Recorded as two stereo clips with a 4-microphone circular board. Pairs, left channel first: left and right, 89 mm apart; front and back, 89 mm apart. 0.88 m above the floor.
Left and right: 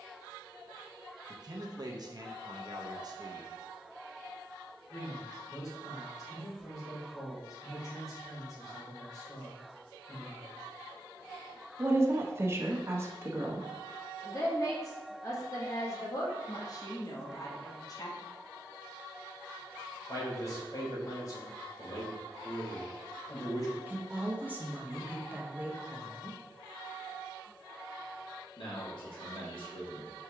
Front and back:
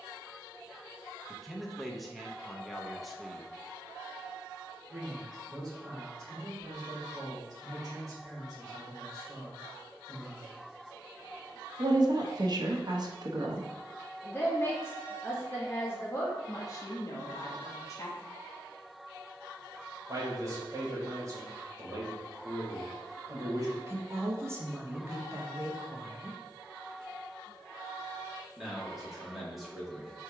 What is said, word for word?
And Kenneth laid his hand upon Gallier's sleeve. Breathe. Those uh, tiny, those what are called tiny transparencies are the North Star. Remember. What is that, Fisher? Asked the girl. That makes us the has about much you know about it, little chap. Fight of this favorite lancer, the Lake Olivia, under which... And all this money be badly acquired? Now it's a tremendous rhythmic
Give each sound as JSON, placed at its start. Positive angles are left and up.
{"t": 1.3, "sound": "a man speaking", "azimuth_deg": -90, "distance_m": 0.7}
{"t": 4.9, "sound": "a man speaking", "azimuth_deg": 130, "distance_m": 1.7}
{"t": 11.8, "sound": "a woman speaking", "azimuth_deg": -150, "distance_m": 0.7}
{"t": 14.2, "sound": "a woman speaking", "azimuth_deg": 55, "distance_m": 1.4}
{"t": 16.5, "sound": "a woman speaking", "azimuth_deg": 50, "distance_m": 1.1}
{"t": 20.1, "sound": "a man speaking", "azimuth_deg": 135, "distance_m": 1.7}
{"t": 23.9, "sound": "a woman speaking", "azimuth_deg": -145, "distance_m": 0.8}
{"t": 28.6, "sound": "a man speaking", "azimuth_deg": 90, "distance_m": 1.6}